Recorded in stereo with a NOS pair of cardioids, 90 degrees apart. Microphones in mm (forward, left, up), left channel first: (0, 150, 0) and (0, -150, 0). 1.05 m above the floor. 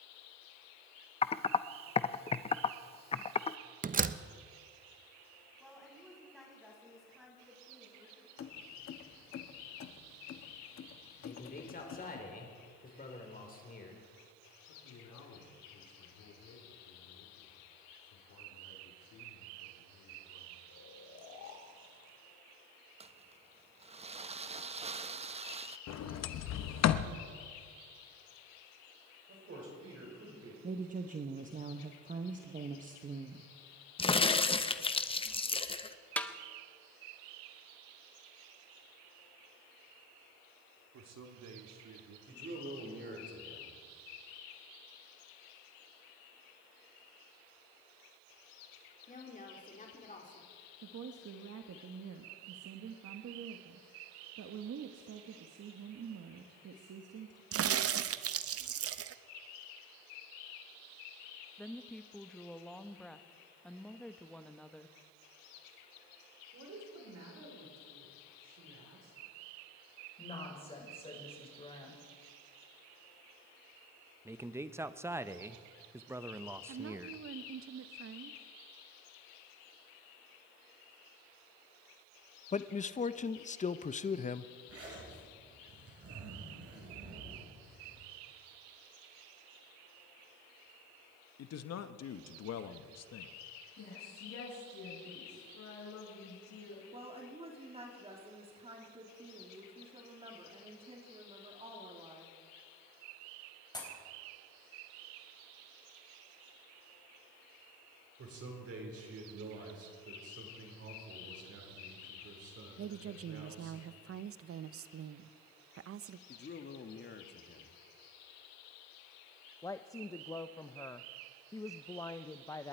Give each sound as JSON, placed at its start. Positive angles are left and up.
{"t": 1.2, "sound": "typing on a keyboard", "azimuth_deg": 20, "distance_m": 0.5}
{"t": 3.8, "sound": "a door slam", "azimuth_deg": -30, "distance_m": 0.6}
{"t": 5.6, "sound": "a woman speaking", "azimuth_deg": 0, "distance_m": 8.5}
{"t": 8.4, "sound": "keys jangling", "azimuth_deg": 45, "distance_m": 1.0}
{"t": 11.2, "sound": "a man speaking", "azimuth_deg": 30, "distance_m": 4.0}
{"t": 14.7, "sound": "a man speaking", "azimuth_deg": 70, "distance_m": 3.5}
{"t": 20.7, "sound": "snoring", "azimuth_deg": 65, "distance_m": 1.8}
{"t": 23.0, "sound": "crumpling", "azimuth_deg": -20, "distance_m": 0.7}
{"t": 25.9, "sound": "a sliding door", "azimuth_deg": 60, "distance_m": 0.9}
{"t": 29.3, "sound": "a man speaking", "azimuth_deg": -45, "distance_m": 5.0}
{"t": 30.6, "sound": "a woman speaking", "azimuth_deg": -25, "distance_m": 0.9}
{"t": 34.0, "sound": "a crack", "azimuth_deg": 20, "distance_m": 0.9}
{"t": 36.2, "sound": "a snare drum", "azimuth_deg": 5, "distance_m": 1.1}
{"t": 40.9, "sound": "a man speaking", "azimuth_deg": -65, "distance_m": 2.5}
{"t": 42.3, "sound": "a man speaking", "azimuth_deg": -40, "distance_m": 4.5}
{"t": 49.1, "sound": "a woman speaking", "azimuth_deg": 25, "distance_m": 2.5}
{"t": 50.8, "sound": "a woman speaking", "azimuth_deg": -55, "distance_m": 1.2}
{"t": 57.5, "sound": "a crack", "azimuth_deg": -50, "distance_m": 0.8}
{"t": 61.6, "sound": "a woman speaking", "azimuth_deg": 5, "distance_m": 1.0}
{"t": 66.5, "sound": "a woman speaking", "azimuth_deg": -60, "distance_m": 4.0}
{"t": 70.2, "sound": "a woman speaking", "azimuth_deg": 20, "distance_m": 5.0}
{"t": 74.2, "sound": "a man speaking", "azimuth_deg": -10, "distance_m": 0.8}
{"t": 76.7, "sound": "a woman speaking", "azimuth_deg": -50, "distance_m": 0.9}
{"t": 82.5, "sound": "a man speaking", "azimuth_deg": 25, "distance_m": 0.7}
{"t": 84.7, "sound": "a zipper", "azimuth_deg": -50, "distance_m": 6.0}
{"t": 91.4, "sound": "a man speaking", "azimuth_deg": 55, "distance_m": 1.0}
{"t": 93.8, "sound": "a woman speaking", "azimuth_deg": 50, "distance_m": 7.5}
{"t": 96.9, "sound": "a woman speaking", "azimuth_deg": -20, "distance_m": 3.0}
{"t": 103.7, "sound": "a pop", "azimuth_deg": 15, "distance_m": 4.0}
{"t": 108.2, "sound": "a man speaking", "azimuth_deg": -50, "distance_m": 4.5}
{"t": 112.8, "sound": "a woman speaking", "azimuth_deg": -50, "distance_m": 0.7}
{"t": 116.3, "sound": "a man speaking", "azimuth_deg": 35, "distance_m": 1.5}
{"t": 119.6, "sound": "a woman speaking", "azimuth_deg": 10, "distance_m": 0.5}